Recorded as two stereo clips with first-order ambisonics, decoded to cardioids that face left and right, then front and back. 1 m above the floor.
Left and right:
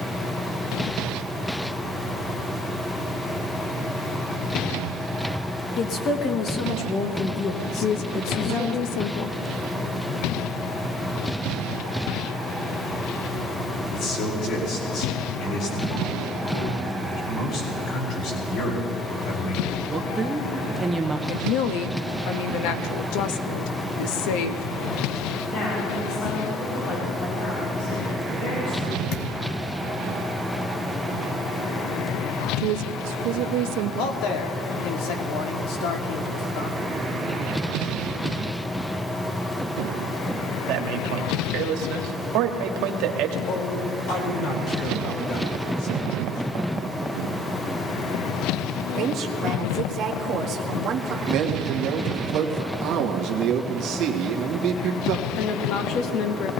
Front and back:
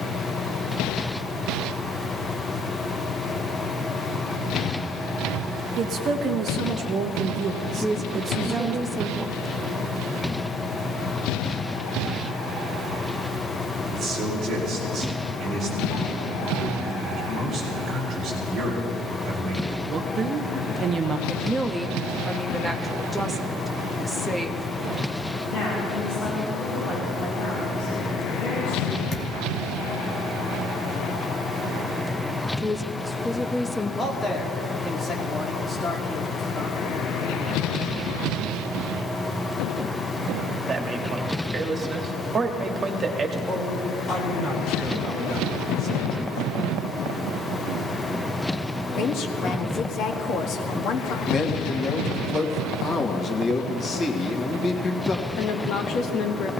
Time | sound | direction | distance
5.8 | a woman speaking | 130° left | 1.5 m
7.8 | a woman speaking | 100° left | 0.7 m
13.9 | a man speaking | 115° left | 4 m
19.9 | a woman speaking | 155° right | 0.8 m
21.3 | a woman speaking | 95° left | 0.9 m
25.5 | a woman speaking | 60° left | 5.5 m
29.1 | a thud | 65° left | 2.0 m
32.6 | a woman speaking | 85° right | 0.7 m
34.0 | a man speaking | 80° left | 1.8 m
40.7 | a man speaking | 115° right | 1.4 m
43.5 | a man speaking | 70° left | 4 m
48.9 | a woman speaking | 40° right | 1.4 m
51.3 | a man speaking | 60° right | 1.6 m
55.4 | a woman speaking | 55° left | 1.1 m